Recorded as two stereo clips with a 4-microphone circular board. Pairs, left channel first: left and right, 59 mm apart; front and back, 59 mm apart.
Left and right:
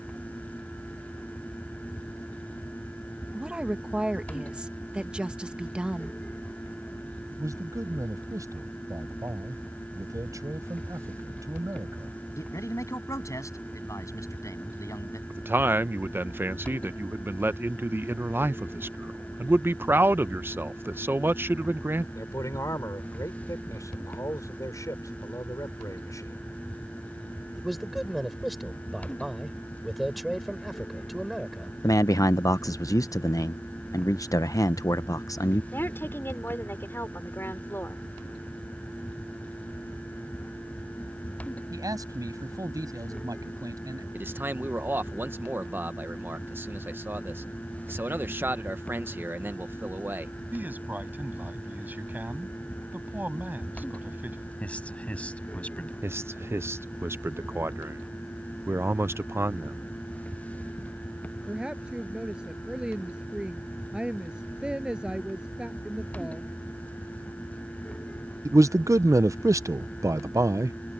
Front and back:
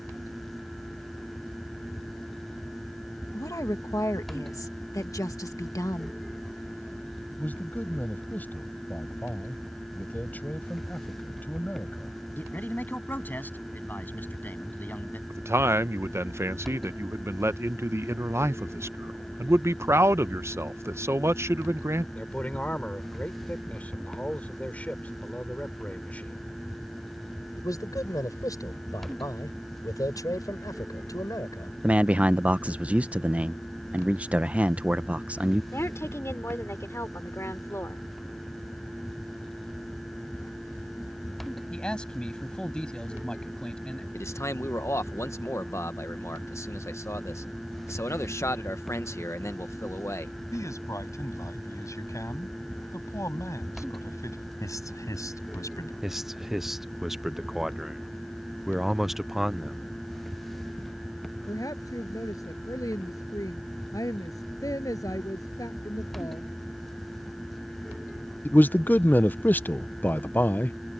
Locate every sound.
3.3 s a woman speaking: 15° right
7.3 s a man speaking: 60° right
12.4 s a man speaking: 60° left
15.3 s a man speaking: 140° right
22.1 s a man speaking: 65° left
27.6 s a man speaking: straight ahead
31.8 s a man speaking: 115° left
35.7 s a woman speaking: 40° left
41.7 s a man speaking: 75° right
44.1 s a man speaking: 35° right
50.5 s a man speaking: 30° right
54.6 s a man speaking: 20° left
56.0 s a man speaking: 95° right
61.5 s a woman speaking: 15° right
68.5 s a man speaking: 55° right